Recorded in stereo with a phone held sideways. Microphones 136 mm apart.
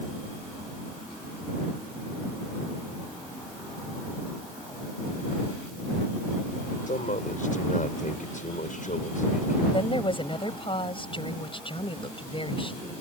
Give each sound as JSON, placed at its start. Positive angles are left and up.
{"t": 6.9, "sound": "a man speaking", "side_deg": 70}
{"t": 9.7, "sound": "a woman speaking", "side_deg": 40}